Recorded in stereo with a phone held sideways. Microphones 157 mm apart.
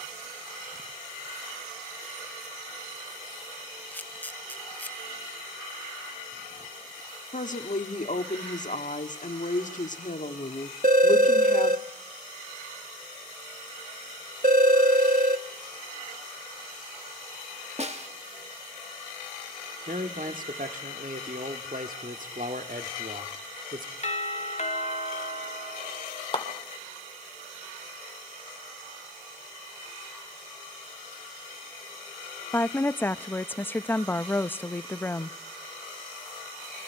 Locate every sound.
3.9 s a camera shutter: 10° left (ahead or behind), 0.8 m
7.3 s a woman speaking: 55° left (ahead or behind), 1.6 m
10.8 s a phone ringing: 65° right (ahead or behind), 1.0 m
17.8 s a snare drum: 45° right (ahead or behind), 1.7 m
19.9 s a man speaking: 60° right (ahead or behind), 1.8 m
24.0 s a doorbell: 45° left (ahead or behind), 1.4 m
26.3 s a clap: 35° left (ahead or behind), 3 m
32.5 s a woman speaking: 10° left (ahead or behind), 0.6 m